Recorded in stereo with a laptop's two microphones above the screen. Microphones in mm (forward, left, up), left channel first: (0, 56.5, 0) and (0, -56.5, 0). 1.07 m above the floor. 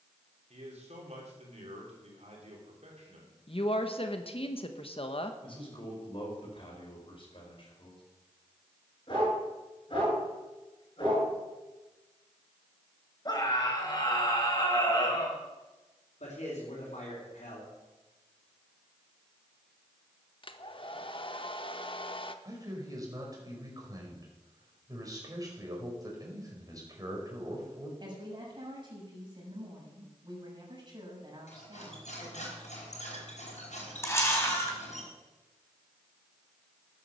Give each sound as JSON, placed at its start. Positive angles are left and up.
{"t": 0.5, "sound": "a man speaking", "side_deg": -65, "distance_m": 4.0}
{"t": 3.5, "sound": "a woman speaking", "side_deg": 50, "distance_m": 1.0}
{"t": 5.4, "sound": "a man speaking", "side_deg": 50, "distance_m": 5.0}
{"t": 9.1, "sound": "a dog barking", "side_deg": 45, "distance_m": 6.5}
{"t": 13.2, "sound": "a scream", "side_deg": 35, "distance_m": 6.5}
{"t": 16.2, "sound": "a man speaking", "side_deg": 75, "distance_m": 4.0}
{"t": 20.4, "sound": "a hair dryer", "side_deg": 45, "distance_m": 0.8}
{"t": 22.4, "sound": "a man speaking", "side_deg": -30, "distance_m": 5.0}
{"t": 28.0, "sound": "a woman speaking", "side_deg": -40, "distance_m": 6.5}
{"t": 31.5, "sound": "cutlery clinking", "side_deg": 80, "distance_m": 4.5}
{"t": 34.0, "sound": "a camera shutter", "side_deg": 20, "distance_m": 3.5}